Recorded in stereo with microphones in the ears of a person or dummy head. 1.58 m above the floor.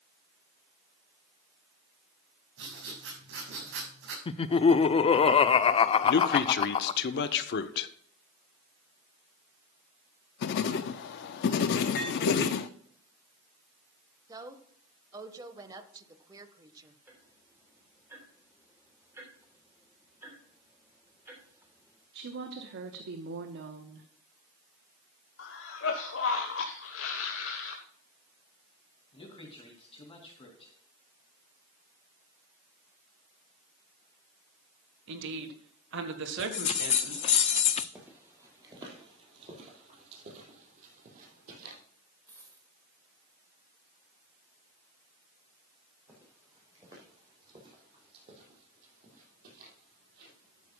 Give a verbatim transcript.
New creature eats too much fruit. So, Ojo went up to the queer creature. She wanted her to be more known. New creature eats too much fruit. Indeed, under the circumstances.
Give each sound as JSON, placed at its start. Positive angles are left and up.
{"t": 2.6, "sound": "writing", "side_deg": -70, "distance_m": 5.5}
{"t": 4.2, "sound": "laughter", "side_deg": 30, "distance_m": 0.5}
{"t": 6.0, "sound": "a man speaking", "side_deg": 70, "distance_m": 0.9}
{"t": 10.4, "sound": "writing", "side_deg": 65, "distance_m": 0.7}
{"t": 11.9, "sound": "cutlery clinking", "side_deg": 65, "distance_m": 5.5}
{"t": 14.3, "sound": "a woman speaking", "side_deg": -20, "distance_m": 1.3}
{"t": 17.1, "sound": "ticking", "side_deg": -10, "distance_m": 2.5}
{"t": 22.1, "sound": "a woman speaking", "side_deg": -60, "distance_m": 0.9}
{"t": 25.4, "sound": "a cough", "side_deg": 80, "distance_m": 1.1}
{"t": 29.1, "sound": "a man speaking", "side_deg": 30, "distance_m": 2.5}
{"t": 35.1, "sound": "a woman speaking", "side_deg": -70, "distance_m": 1.5}
{"t": 36.4, "sound": "a bell", "side_deg": 40, "distance_m": 0.5}
{"t": 38.0, "sound": "footsteps", "side_deg": -5, "distance_m": 2.5}
{"t": 42.3, "sound": "a dropped coin", "side_deg": 10, "distance_m": 2.5}
{"t": 46.1, "sound": "footsteps", "side_deg": -10, "distance_m": 5.0}